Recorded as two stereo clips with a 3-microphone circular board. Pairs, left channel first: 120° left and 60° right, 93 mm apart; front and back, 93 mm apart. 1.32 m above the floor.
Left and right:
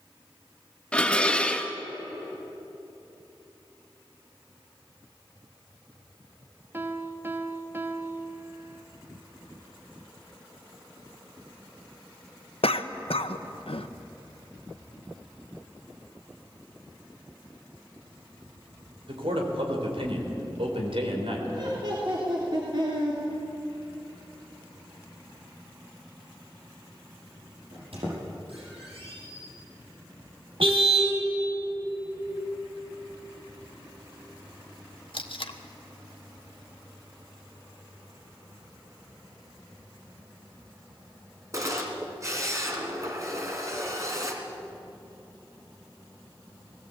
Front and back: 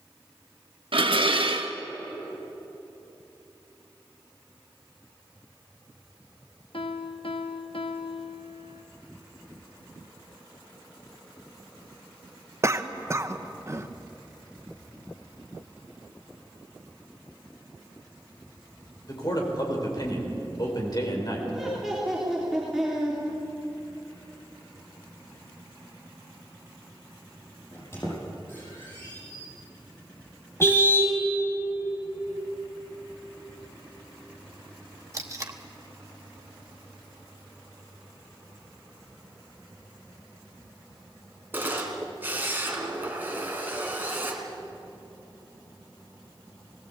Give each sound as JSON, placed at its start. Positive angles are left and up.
{"t": 0.9, "sound": "dishes clattering", "azimuth_deg": -160, "distance_m": 1.2}
{"t": 6.7, "sound": "a piano", "azimuth_deg": 5, "distance_m": 1.3}
{"t": 12.6, "sound": "a cough", "azimuth_deg": 120, "distance_m": 1.1}
{"t": 19.1, "sound": "a man speaking", "azimuth_deg": -45, "distance_m": 4.5}
{"t": 21.5, "sound": "laughter", "azimuth_deg": -95, "distance_m": 3.0}
{"t": 27.7, "sound": "a squeak", "azimuth_deg": -65, "distance_m": 7.5}
{"t": 30.6, "sound": "a car horn", "azimuth_deg": -65, "distance_m": 4.5}
{"t": 35.1, "sound": "tape being pulled", "azimuth_deg": 130, "distance_m": 1.2}
{"t": 41.5, "sound": "a camera shutter", "azimuth_deg": -115, "distance_m": 3.0}